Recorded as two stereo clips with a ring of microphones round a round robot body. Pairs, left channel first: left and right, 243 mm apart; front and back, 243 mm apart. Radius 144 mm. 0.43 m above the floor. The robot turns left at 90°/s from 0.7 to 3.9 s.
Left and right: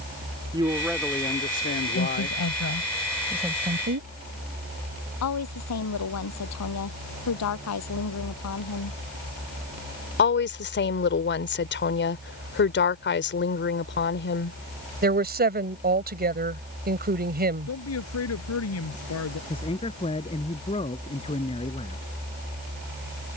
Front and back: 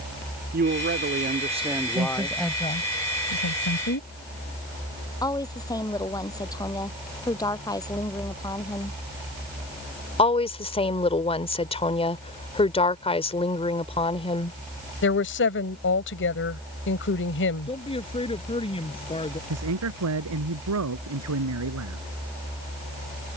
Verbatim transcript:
You will readily understand why. This is Edra. You said Simply? Always the same, little one, said Tonya, her dark eyes lingering upon him. Always the same, little one, said Tonya, her dark eyes lingering upon him. There were seven altogether, including him. Don't be afraid of hurting him, Spargo. His anger fled, and he broke into a merry laugh.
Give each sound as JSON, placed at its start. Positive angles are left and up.
{"t": 0.5, "sound": "a man speaking", "azimuth_deg": -155}
{"t": 1.9, "sound": "a woman speaking", "azimuth_deg": 130}
{"t": 5.2, "sound": "a woman speaking", "azimuth_deg": 75}
{"t": 10.2, "sound": "a woman speaking", "azimuth_deg": 60}
{"t": 15.0, "sound": "a woman speaking", "azimuth_deg": -40}
{"t": 17.7, "sound": "a man speaking", "azimuth_deg": 70}
{"t": 19.5, "sound": "a man speaking", "azimuth_deg": 160}